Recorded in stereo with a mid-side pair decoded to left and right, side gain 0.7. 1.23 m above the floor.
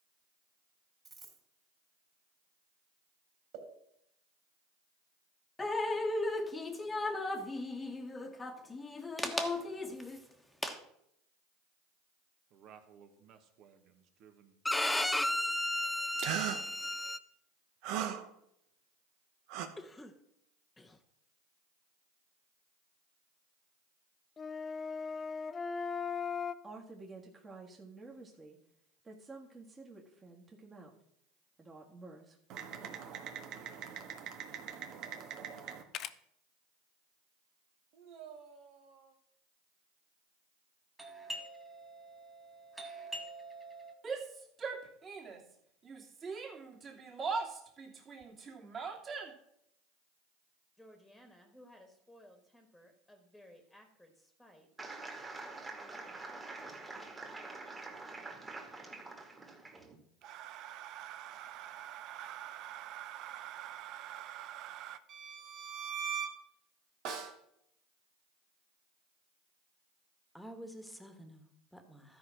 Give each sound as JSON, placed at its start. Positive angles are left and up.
{"t": 1.1, "sound": "a dropped coin", "azimuth_deg": -20, "distance_m": 3.0}
{"t": 3.5, "sound": "a pop", "azimuth_deg": -60, "distance_m": 3.0}
{"t": 5.6, "sound": "dripping", "azimuth_deg": 15, "distance_m": 1.2}
{"t": 9.2, "sound": "a crack", "azimuth_deg": 5, "distance_m": 1.3}
{"t": 12.5, "sound": "a man speaking", "azimuth_deg": -55, "distance_m": 1.5}
{"t": 14.7, "sound": "a violin", "azimuth_deg": 10, "distance_m": 0.5}
{"t": 16.2, "sound": "a gasp", "azimuth_deg": -70, "distance_m": 1.1}
{"t": 19.8, "sound": "a cough", "azimuth_deg": 10, "distance_m": 0.8}
{"t": 24.4, "sound": "a flute", "azimuth_deg": 25, "distance_m": 0.5}
{"t": 26.6, "sound": "a woman speaking", "azimuth_deg": -20, "distance_m": 1.8}
{"t": 32.5, "sound": "typing on a keyboard", "azimuth_deg": -60, "distance_m": 1.5}
{"t": 35.9, "sound": "a camera shutter", "azimuth_deg": 50, "distance_m": 0.6}
{"t": 37.9, "sound": "a man speaking", "azimuth_deg": -65, "distance_m": 1.3}
{"t": 41.0, "sound": "a doorbell", "azimuth_deg": -5, "distance_m": 2.5}
{"t": 44.0, "sound": "a shout", "azimuth_deg": -30, "distance_m": 2.5}
{"t": 50.8, "sound": "a woman speaking", "azimuth_deg": 5, "distance_m": 1.6}
{"t": 54.8, "sound": "a clap", "azimuth_deg": -15, "distance_m": 2.0}
{"t": 60.2, "sound": "breathing", "azimuth_deg": -55, "distance_m": 0.6}
{"t": 65.1, "sound": "a violin", "azimuth_deg": -55, "distance_m": 3.0}
{"t": 67.0, "sound": "a snare drum", "azimuth_deg": -65, "distance_m": 3.0}
{"t": 70.3, "sound": "a woman speaking", "azimuth_deg": 5, "distance_m": 1.6}